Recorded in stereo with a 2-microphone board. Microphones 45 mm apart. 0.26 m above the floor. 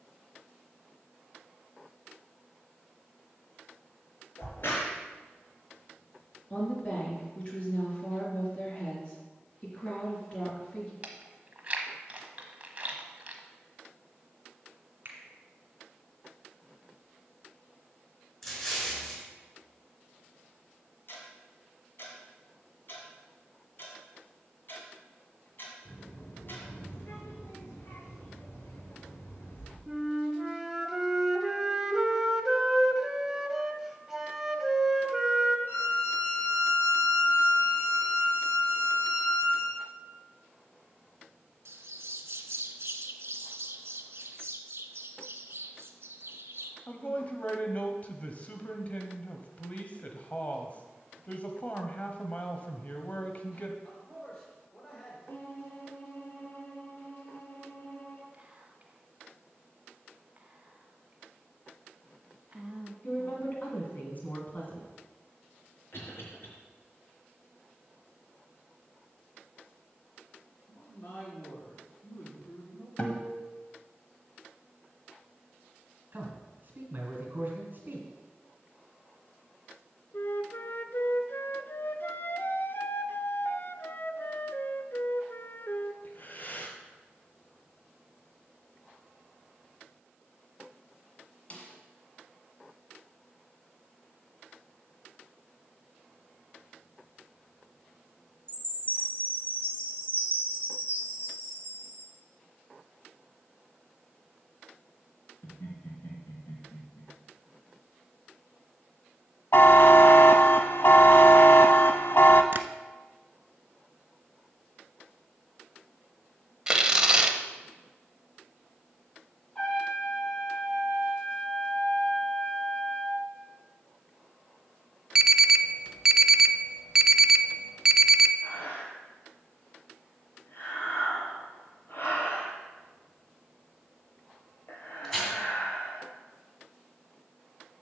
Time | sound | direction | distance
4.4 | a crack | 55° left (ahead or behind) | 3.5 m
6.5 | a woman speaking | 30° left (ahead or behind) | 3.5 m
11.0 | chewing | 30° right (ahead or behind) | 1.2 m
15.1 | a finger snap | 45° right (ahead or behind) | 2 m
18.4 | an explosion | 15° left (ahead or behind) | 3.5 m
21.1 | ticking | 50° left (ahead or behind) | 2.5 m
25.9 | a child speaking | 65° left (ahead or behind) | 3.5 m
29.9 | a flute | 10° right (ahead or behind) | 0.8 m
35.7 | a violin | 50° left (ahead or behind) | 3.5 m
41.6 | a bird | 75° right (ahead or behind) | 0.8 m
46.9 | a man speaking | 35° left (ahead or behind) | 1.1 m
53.8 | a man speaking | 20° left (ahead or behind) | 4.5 m
55.3 | a violin | 50° left (ahead or behind) | 2.5 m
58.3 | whispering | 25° right (ahead or behind) | 1.2 m
63.0 | a woman speaking | 45° left (ahead or behind) | 1.8 m
65.9 | a cough | 60° left (ahead or behind) | 4 m
70.7 | a woman speaking | 55° left (ahead or behind) | 4 m
73.0 | a guitar | 30° left (ahead or behind) | 1.3 m
76.1 | a man speaking | 45° right (ahead or behind) | 2.5 m
80.1 | a flute | 55° left (ahead or behind) | 0.6 m
86.0 | breathing | 45° left (ahead or behind) | 1.2 m
91.5 | a snare drum | 35° left (ahead or behind) | 1.6 m
98.5 | a chime | 45° right (ahead or behind) | 1.9 m
105.4 | laughter | 55° left (ahead or behind) | 3.5 m
109.5 | a buzzer | 60° left (ahead or behind) | 0.6 m
112.5 | tapping | 55° right (ahead or behind) | 0.6 m
116.7 | tearing paper | 20° right (ahead or behind) | 0.7 m
119.5 | a trumpet | 20° left (ahead or behind) | 4.5 m
125.2 | an alarm | 15° right (ahead or behind) | 0.6 m
128.4 | breathing | 55° left (ahead or behind) | 2.5 m
135.0 | tearing paper | 15° left (ahead or behind) | 2.5 m